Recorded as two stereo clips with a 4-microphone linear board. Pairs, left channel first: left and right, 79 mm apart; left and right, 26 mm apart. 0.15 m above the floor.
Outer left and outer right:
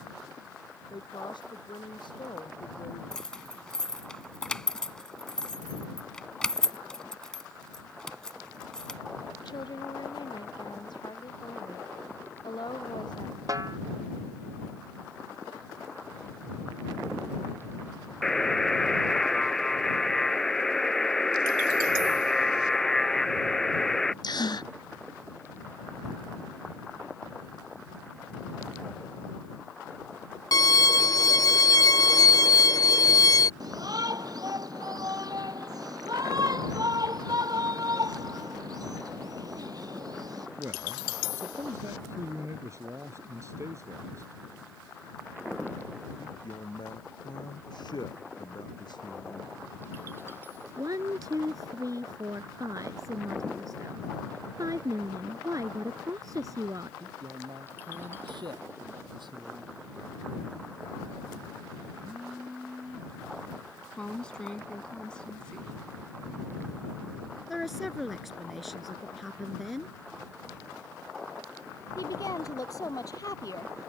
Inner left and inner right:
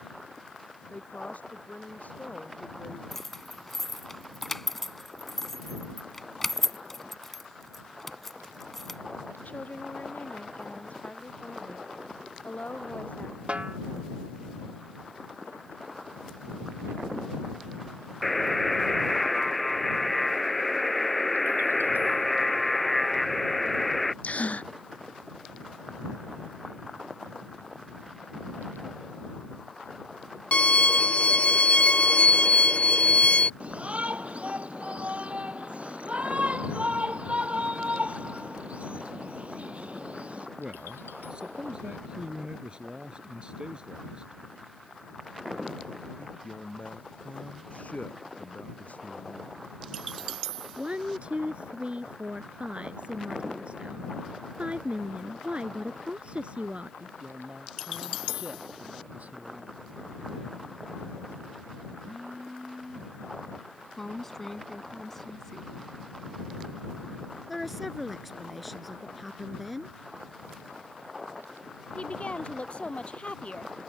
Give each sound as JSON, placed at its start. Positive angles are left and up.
{"t": 0.9, "sound": "a woman speaking", "side_deg": 70}
{"t": 3.1, "sound": "keys jangling", "side_deg": 10}
{"t": 9.4, "sound": "a woman speaking", "side_deg": 65}
{"t": 13.5, "sound": "a snare drum", "side_deg": -45}
{"t": 18.2, "sound": "a buzzer", "side_deg": 5}
{"t": 24.2, "sound": "a gasp", "side_deg": 60}
{"t": 30.5, "sound": "a violin", "side_deg": 55}
{"t": 33.6, "sound": "a shout", "side_deg": -55}
{"t": 40.6, "sound": "a man speaking", "side_deg": -40}
{"t": 46.2, "sound": "a man speaking", "side_deg": 65}
{"t": 50.8, "sound": "a woman speaking", "side_deg": -50}
{"t": 57.0, "sound": "a man speaking", "side_deg": -70}
{"t": 62.0, "sound": "a phone buzzing", "side_deg": -15}
{"t": 64.0, "sound": "a woman speaking", "side_deg": 10}
{"t": 67.5, "sound": "a woman speaking", "side_deg": 0}
{"t": 72.0, "sound": "a woman speaking", "side_deg": 45}